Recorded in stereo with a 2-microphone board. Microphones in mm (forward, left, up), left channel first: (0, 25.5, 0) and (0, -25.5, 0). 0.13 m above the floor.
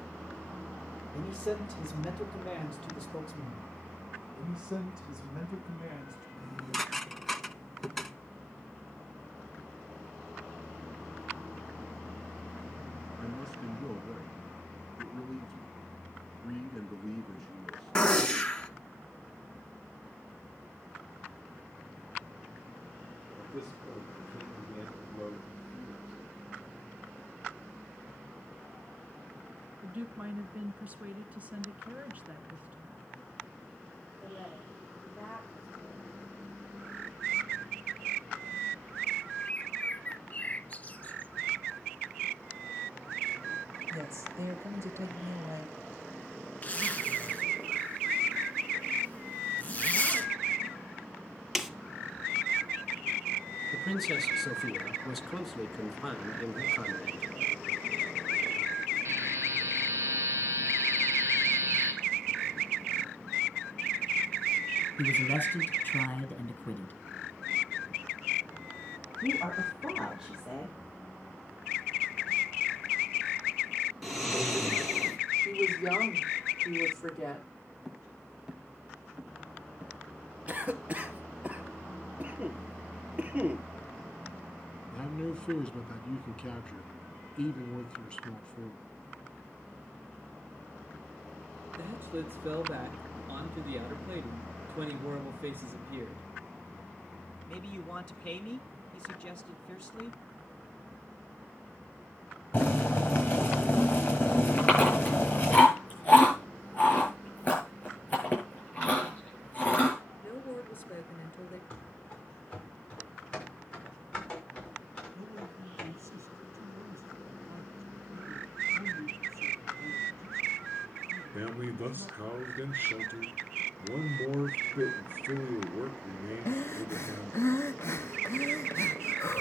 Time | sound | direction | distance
1.1 | a man speaking | 15° left (ahead or behind) | 5.5 m
4.3 | a man speaking | 15° right (ahead or behind) | 6.5 m
6.4 | dishes clattering | 5° left (ahead or behind) | 0.8 m
13.2 | a man speaking | 10° left (ahead or behind) | 1.4 m
17.9 | a gunshot | 15° left (ahead or behind) | 1.4 m
23.4 | a man speaking | centre (ahead or behind) | 6.5 m
29.8 | a woman speaking | 30° right (ahead or behind) | 1.2 m
34.2 | a woman speaking | 5° left (ahead or behind) | 6.5 m
39.4 | a bird | 30° left (ahead or behind) | 0.6 m
43.9 | a woman speaking | 65° right (ahead or behind) | 3.5 m
46.6 | a zipper | 30° left (ahead or behind) | 0.8 m
51.5 | a snare drum | centre (ahead or behind) | 1.0 m
53.7 | a man speaking | centre (ahead or behind) | 1.9 m
59.0 | a buzzer | 60° right (ahead or behind) | 2.5 m
65.0 | a man speaking | 35° left (ahead or behind) | 2 m
69.2 | a woman speaking | 5° right (ahead or behind) | 5.5 m
74.0 | snoring | centre (ahead or behind) | 3.5 m
75.5 | a woman speaking | 10° left (ahead or behind) | 7 m
77.8 | footsteps | centre (ahead or behind) | 1.4 m
80.5 | a cough | 30° right (ahead or behind) | 2.5 m
84.9 | a man speaking | 20° left (ahead or behind) | 1.1 m
91.8 | a man speaking | 40° right (ahead or behind) | 2.5 m
97.5 | a man speaking | 20° left (ahead or behind) | 1.1 m
102.5 | boiling | 30° left (ahead or behind) | 3.5 m
104.6 | chewing | 30° left (ahead or behind) | 7.5 m
110.2 | a woman speaking | 40° left (ahead or behind) | 1.6 m
111.7 | running footsteps | 20° left (ahead or behind) | 5 m
115.1 | a man speaking | 65° right (ahead or behind) | 3.5 m
121.3 | a man speaking | 45° right (ahead or behind) | 2 m
126.5 | breathing | 55° left (ahead or behind) | 0.7 m